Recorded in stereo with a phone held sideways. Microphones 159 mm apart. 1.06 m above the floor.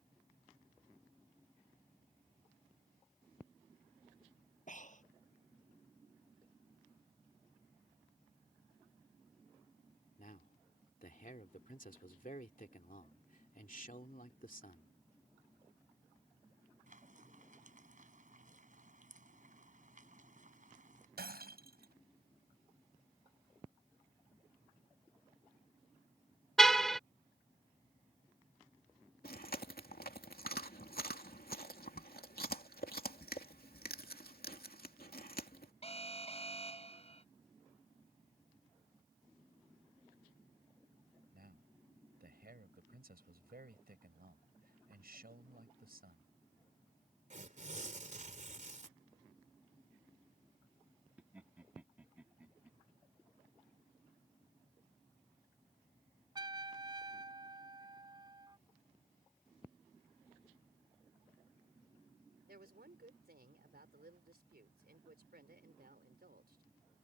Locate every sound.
4.7 s breathing: 55° left (ahead or behind)
10.2 s a man speaking: 60° left (ahead or behind)
16.9 s frying: 55° right (ahead or behind)
21.2 s breaking glass: 80° right
26.6 s a car horn: 5° left (ahead or behind)
29.2 s chewing: 75° left (ahead or behind)
35.8 s an alarm: 40° left (ahead or behind)
41.3 s a man speaking: 75° right (ahead or behind)
47.3 s tearing paper: 50° right (ahead or behind)
51.2 s laughter: 10° right (ahead or behind)
56.4 s a trumpet: 25° right (ahead or behind)
62.5 s a woman speaking: 80° right